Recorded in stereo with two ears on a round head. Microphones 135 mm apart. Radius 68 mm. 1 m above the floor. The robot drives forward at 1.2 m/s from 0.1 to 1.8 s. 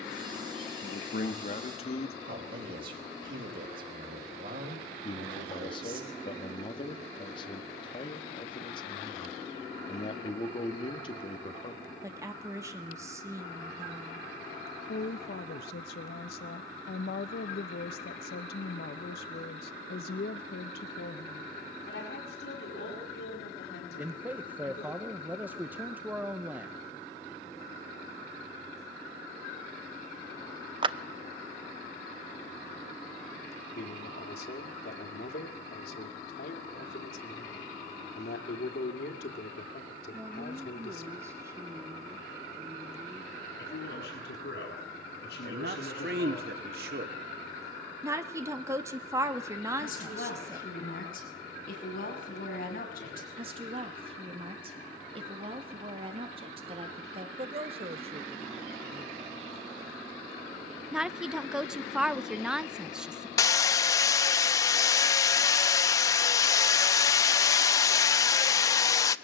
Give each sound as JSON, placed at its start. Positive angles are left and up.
{"t": 0.8, "sound": "a man speaking", "side_deg": 70, "distance_m": 1.3}
{"t": 2.2, "sound": "a man speaking", "side_deg": -65, "distance_m": 3.5}
{"t": 5.0, "sound": "a man speaking", "side_deg": 35, "distance_m": 2.0}
{"t": 12.0, "sound": "a woman speaking", "side_deg": -20, "distance_m": 1.5}
{"t": 14.9, "sound": "a woman speaking", "side_deg": 70, "distance_m": 0.7}
{"t": 21.9, "sound": "a woman speaking", "side_deg": 80, "distance_m": 9.5}
{"t": 24.0, "sound": "a man speaking", "side_deg": -10, "distance_m": 0.9}
{"t": 30.8, "sound": "a clap", "side_deg": -35, "distance_m": 0.7}
{"t": 33.8, "sound": "a man speaking", "side_deg": 65, "distance_m": 2.5}
{"t": 40.1, "sound": "a woman speaking", "side_deg": -20, "distance_m": 2.0}
{"t": 43.6, "sound": "a man speaking", "side_deg": 75, "distance_m": 10.0}
{"t": 45.4, "sound": "a man speaking", "side_deg": -70, "distance_m": 2.5}
{"t": 48.0, "sound": "a woman speaking", "side_deg": -20, "distance_m": 1.5}
{"t": 49.8, "sound": "a woman speaking", "side_deg": 60, "distance_m": 8.0}
{"t": 53.4, "sound": "a woman speaking", "side_deg": -35, "distance_m": 2.0}
{"t": 57.4, "sound": "a man speaking", "side_deg": -40, "distance_m": 1.1}
{"t": 60.9, "sound": "a woman speaking", "side_deg": -5, "distance_m": 0.6}
{"t": 63.4, "sound": "hammering", "side_deg": 20, "distance_m": 0.5}